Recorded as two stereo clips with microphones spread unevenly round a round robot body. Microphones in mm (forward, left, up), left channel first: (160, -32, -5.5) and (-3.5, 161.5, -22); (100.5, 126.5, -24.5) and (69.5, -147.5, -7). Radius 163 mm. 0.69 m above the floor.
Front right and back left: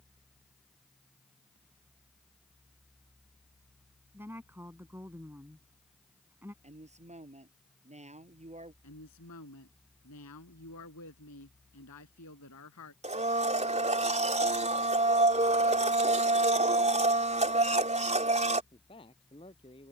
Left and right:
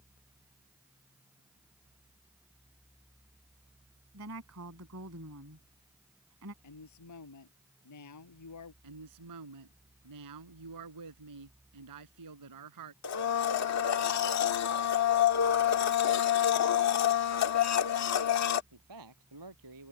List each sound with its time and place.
4.1 s a woman speaking: 145° right
6.6 s a woman speaking: 65° left
8.8 s a woman speaking: 95° right
13.0 s a blender: 70° left
18.7 s a man speaking: 125° right